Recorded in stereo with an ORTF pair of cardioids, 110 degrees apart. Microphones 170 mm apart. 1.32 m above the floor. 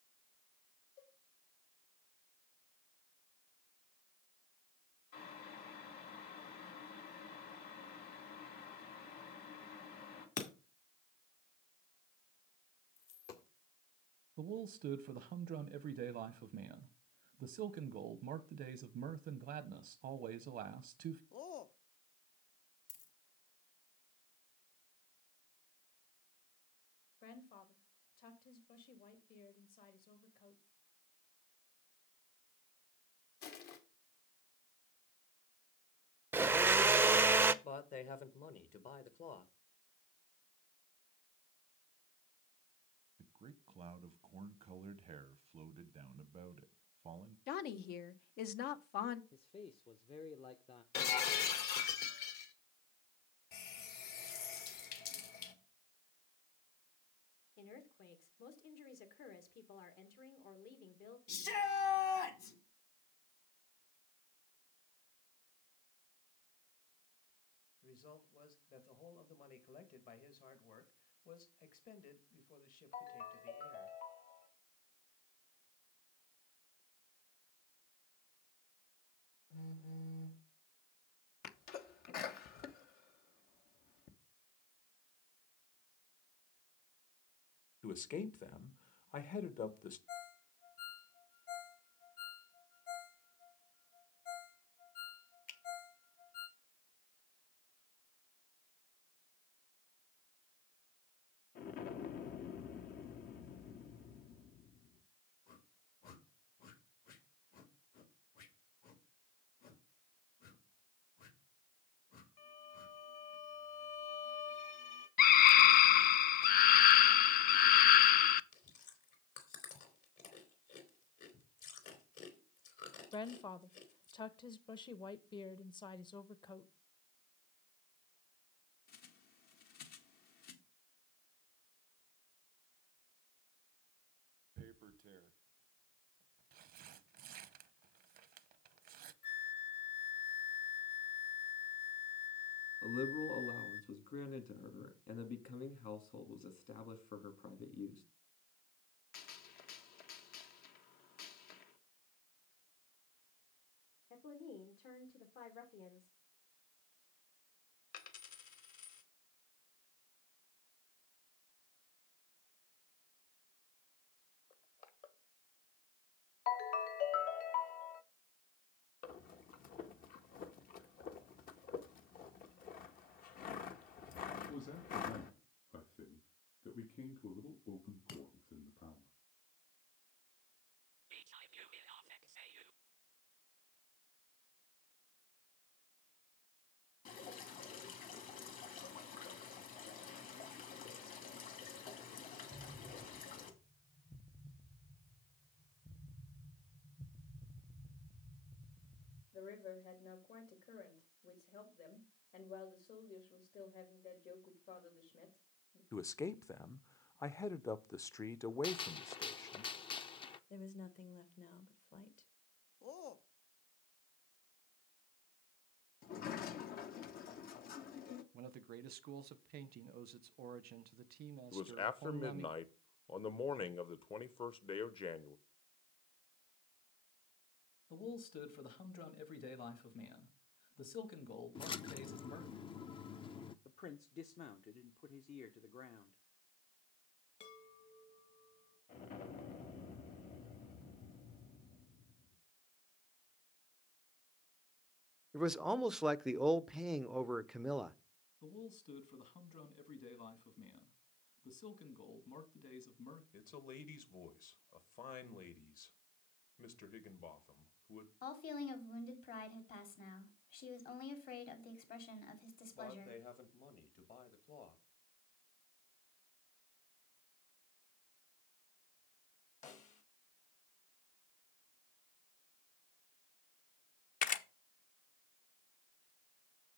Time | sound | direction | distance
1.0 | a cowbell | 65° left | 2.5 m
5.1 | boiling | 65° left | 3.5 m
10.4 | breaking glass | 50° left | 2 m
13.0 | a dropped coin | 70° left | 2.0 m
14.4 | a man speaking | 65° right | 0.8 m
21.3 | a man speaking | 50° left | 0.7 m
22.9 | a dropped coin | 50° left | 3 m
27.2 | a woman speaking | 60° left | 2.5 m
33.4 | crushing | 70° left | 2 m
36.3 | a blender | 10° right | 0.5 m
37.6 | a man speaking | 50° left | 1.2 m
43.2 | a man speaking | 40° right | 0.7 m
47.5 | a woman speaking | 70° left | 0.9 m
49.3 | a man speaking | 35° left | 0.8 m
50.9 | breaking glass | 70° left | 2.5 m
53.5 | a running tap | 65° left | 2 m
57.6 | a woman speaking | 65° left | 2.0 m
61.3 | a shout | 70° left | 2.5 m
67.8 | a man speaking | 55° left | 2 m
72.9 | a ringtone | 60° left | 3 m
79.5 | a phone buzzing | 60° left | 1.5 m
81.4 | a sneeze | 65° left | 0.9 m
87.8 | a man speaking | 50° left | 1.2 m
90.1 | a ringtone | 60° left | 3 m
95.5 | a finger snap | 55° left | 1.5 m
101.5 | an explosion | 65° left | 1.0 m
105.5 | a whoosh | 60° left | 1.9 m
112.4 | a violin | 45° left | 1.8 m
115.2 | a scream | 60° left | 0.6 m
118.5 | chewing | 55° left | 3.5 m
123.1 | a woman speaking | 30° left | 0.8 m
128.9 | a bird | 65° left | 1.6 m
134.6 | tearing paper | 60° right | 0.8 m
139.2 | a flute | 40° left | 1.2 m
142.8 | a man speaking | 50° left | 2.5 m
149.1 | a gunshot | 65° left | 1.1 m
154.1 | a woman speaking | 65° left | 2 m
157.9 | a dropped coin | 55° left | 2 m
164.5 | crushing | 45° left | 1.4 m
166.5 | a ringtone | 60° left | 1.0 m
169.0 | breathing | 60° left | 1.2 m
174.4 | a man speaking | 45° left | 2 m
178.1 | breaking glass | 65° left | 3.5 m
181.1 | whispering | 50° right | 0.6 m
187.1 | dripping | 55° left | 2.5 m
192.5 | an explosion | 5° left | 0.7 m
199.3 | a woman speaking | 65° left | 2.5 m
205.9 | a man speaking | 20° left | 0.6 m
208.6 | a gunshot | 30° left | 0.6 m
210.5 | a woman speaking | 50° left | 1.2 m
212.8 | a man speaking | 70° left | 0.8 m
216.0 | a sliding door | 60° left | 0.9 m
218.3 | a man speaking | 70° right | 0.9 m
221.5 | a man speaking | 35° left | 0.9 m
227.9 | a man speaking | 60° left | 2.5 m
231.6 | a splash | 30° left | 0.5 m
233.7 | a man speaking | 45° left | 0.8 m
237.4 | a chime | 45° left | 2 m
238.9 | an explosion | 55° left | 2 m
245.3 | a man speaking | 5° right | 0.5 m
248.4 | a man speaking | 45° left | 1.8 m
253.3 | a man speaking | 55° left | 1.7 m
258.2 | a woman speaking | 60° left | 2.5 m
262.8 | a man speaking | 50° left | 1.8 m
269.6 | a snare drum | 45° left | 1.6 m
274.2 | a camera shutter | 50° left | 1.0 m